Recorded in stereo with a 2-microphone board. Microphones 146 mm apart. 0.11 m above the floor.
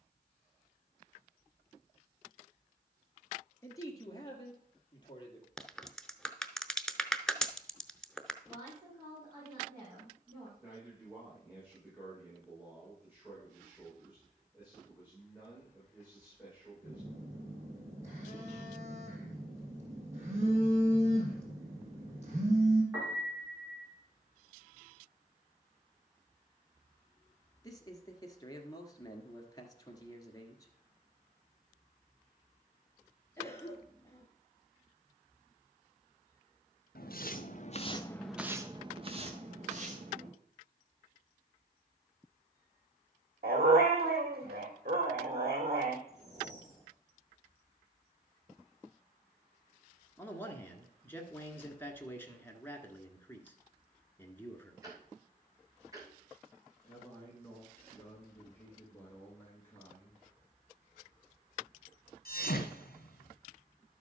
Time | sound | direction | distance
3.6 | a man speaking | 20° left (ahead or behind) | 1.7 m
5.6 | a crack | 5° left (ahead or behind) | 0.6 m
8.5 | a woman speaking | 25° right (ahead or behind) | 4.5 m
10.6 | a man speaking | 10° right (ahead or behind) | 7 m
16.8 | a phone buzzing | 50° right (ahead or behind) | 3.5 m
22.9 | a piano | 15° right (ahead or behind) | 5 m
27.6 | a man speaking | 25° left (ahead or behind) | 1.6 m
33.4 | a cough | 20° left (ahead or behind) | 1.8 m
37.0 | footsteps | 75° left (ahead or behind) | 1.7 m
43.4 | a dog barking | 75° right (ahead or behind) | 2.5 m
46.1 | a whoosh | centre (ahead or behind) | 4.5 m
50.2 | a man speaking | 15° left (ahead or behind) | 1.3 m
54.8 | ticking | 20° right (ahead or behind) | 2.5 m
56.8 | a man speaking | 10° left (ahead or behind) | 4.5 m
62.2 | a thud | 80° left | 1.5 m